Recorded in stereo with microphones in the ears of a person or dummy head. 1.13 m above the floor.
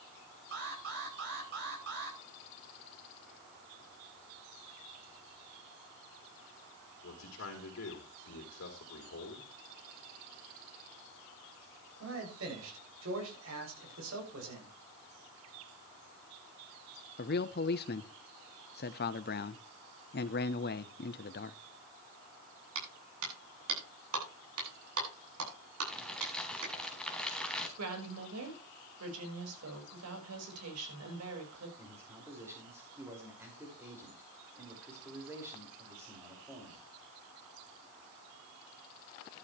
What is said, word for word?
What's he trying to do? Is he excessively holy? When I had finished, George asked if the soap was in. A real policeman, said Father Brown, and ran away into the dark. Grandmother, Virginia spoke without hesitation and very quickly. In his compositions, he was an active agent in the crystallization of the sonata form.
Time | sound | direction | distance
0.5 | an alarm | 65° right (ahead or behind) | 9.5 m
7.0 | a man speaking | 65° left (ahead or behind) | 3.5 m
12.0 | a man speaking | 75° right (ahead or behind) | 7 m
17.2 | a man speaking | 45° left (ahead or behind) | 0.8 m
22.8 | a clap | 80° right | 8.5 m
25.9 | crumpling | 5° left (ahead or behind) | 3 m
27.8 | a woman speaking | 85° right | 5 m
31.8 | a man speaking | 15° right (ahead or behind) | 5.5 m